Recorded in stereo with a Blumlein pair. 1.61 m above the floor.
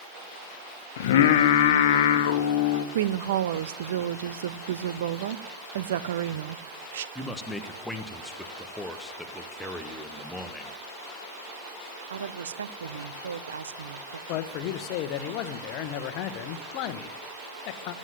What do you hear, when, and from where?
1.0 s singing: 55° left, 1.2 m
3.0 s a woman speaking: 60° right, 0.6 m
7.2 s a man speaking: 5° left, 1.2 m
12.1 s a woman speaking: 70° right, 0.6 m
14.3 s a man speaking: 40° left, 1.0 m